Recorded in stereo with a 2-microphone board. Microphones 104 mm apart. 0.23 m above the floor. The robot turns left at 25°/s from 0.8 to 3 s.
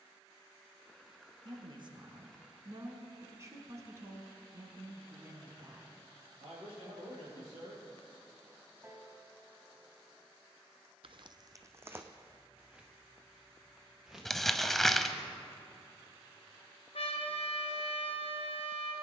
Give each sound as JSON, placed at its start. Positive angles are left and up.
{"t": 1.4, "sound": "a woman speaking", "azimuth_deg": -105, "distance_m": 2.0}
{"t": 6.4, "sound": "a man speaking", "side_deg": -70, "distance_m": 5.0}
{"t": 8.8, "sound": "a piano", "side_deg": -25, "distance_m": 1.8}
{"t": 11.0, "sound": "footsteps", "side_deg": -65, "distance_m": 0.5}
{"t": 14.2, "sound": "crumpling", "side_deg": 5, "distance_m": 0.7}
{"t": 16.9, "sound": "a trumpet", "side_deg": 75, "distance_m": 1.6}